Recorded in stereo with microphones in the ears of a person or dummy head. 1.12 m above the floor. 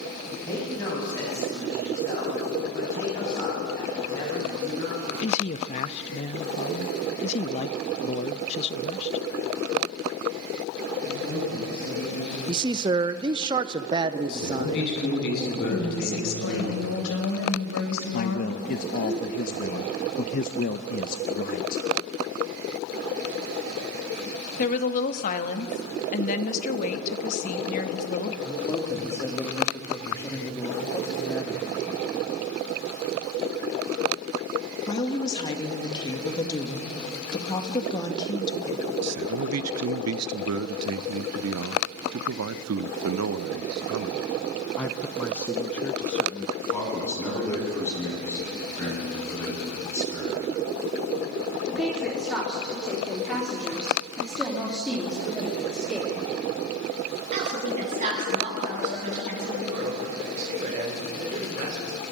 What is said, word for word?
Is he a fast man? Is he like Lord Chislehurst? You see, sir, these sharks are badly designed. My will is all for his will, for his will is right. There was a little silence, and then Mister Waite took a seat near his little boat. While he was hiding in the cave of Adun, the prophet of God came to him. Seven of each clean beast and bird are taken into the ark to provide food for Noah and his family. I put my signature to certain prophets never laid for The Patriot stops to take in passengers, and still more seas for them to escape.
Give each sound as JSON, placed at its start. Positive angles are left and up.
{"t": 0.4, "sound": "a man speaking", "side_deg": 25, "distance_m": 10.0}
{"t": 5.2, "sound": "a man speaking", "side_deg": 45, "distance_m": 0.7}
{"t": 11.0, "sound": "a man speaking", "side_deg": 60, "distance_m": 9.0}
{"t": 12.5, "sound": "a man speaking", "side_deg": -20, "distance_m": 0.6}
{"t": 14.3, "sound": "a man speaking", "side_deg": 60, "distance_m": 9.5}
{"t": 15.7, "sound": "a woman speaking", "side_deg": 80, "distance_m": 4.5}
{"t": 18.1, "sound": "a man speaking", "side_deg": 50, "distance_m": 0.8}
{"t": 24.6, "sound": "a woman speaking", "side_deg": 50, "distance_m": 1.4}
{"t": 28.4, "sound": "a man speaking", "side_deg": 10, "distance_m": 2.5}
{"t": 34.9, "sound": "a woman speaking", "side_deg": 30, "distance_m": 1.8}
{"t": 39.0, "sound": "a man speaking", "side_deg": -80, "distance_m": 0.6}
{"t": 44.8, "sound": "a man speaking", "side_deg": 15, "distance_m": 0.7}
{"t": 46.6, "sound": "a man speaking", "side_deg": 20, "distance_m": 9.0}
{"t": 51.7, "sound": "a woman speaking", "side_deg": -10, "distance_m": 3.5}
{"t": 57.3, "sound": "a woman speaking", "side_deg": -35, "distance_m": 8.5}
{"t": 59.7, "sound": "a man speaking", "side_deg": -35, "distance_m": 3.5}